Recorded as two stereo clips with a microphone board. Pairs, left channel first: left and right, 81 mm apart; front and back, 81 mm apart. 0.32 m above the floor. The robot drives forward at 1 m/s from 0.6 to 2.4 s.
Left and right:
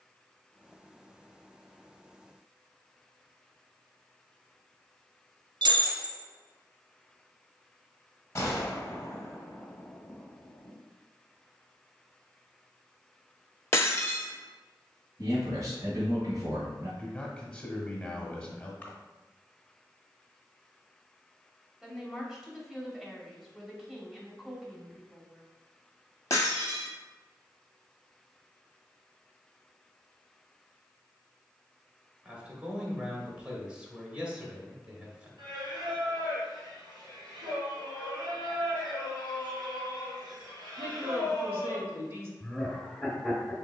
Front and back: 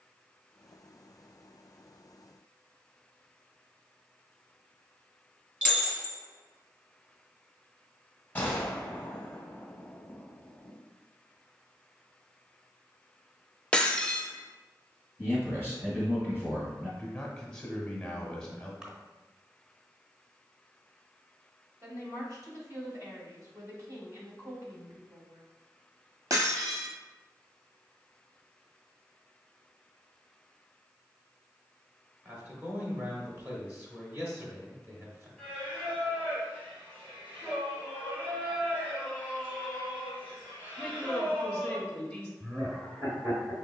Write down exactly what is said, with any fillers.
The Empress had been looking for. Do not consider me now as an outcome. Then they marched to the field of Ares, where the king and the Colchian people were. After going round the place where yesterday they had found Hitler forsaken these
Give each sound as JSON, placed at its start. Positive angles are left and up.
{"t": 5.6, "sound": "breaking glass", "azimuth_deg": -95, "distance_m": 1.5}
{"t": 8.3, "sound": "a gunshot", "azimuth_deg": 55, "distance_m": 0.7}
{"t": 13.7, "sound": "breaking glass", "azimuth_deg": 65, "distance_m": 0.5}
{"t": 15.2, "sound": "a man speaking", "azimuth_deg": -120, "distance_m": 1.6}
{"t": 17.0, "sound": "a man speaking", "azimuth_deg": 55, "distance_m": 0.9}
{"t": 18.8, "sound": "a splash", "azimuth_deg": 120, "distance_m": 0.9}
{"t": 21.8, "sound": "a woman speaking", "azimuth_deg": -175, "distance_m": 1.2}
{"t": 26.3, "sound": "breaking glass", "azimuth_deg": 140, "distance_m": 0.9}
{"t": 32.2, "sound": "a man speaking", "azimuth_deg": -155, "distance_m": 1.0}
{"t": 35.4, "sound": "singing", "azimuth_deg": -105, "distance_m": 1.8}
{"t": 40.8, "sound": "a woman speaking", "azimuth_deg": -75, "distance_m": 1.1}
{"t": 42.4, "sound": "laughter", "azimuth_deg": 160, "distance_m": 1.3}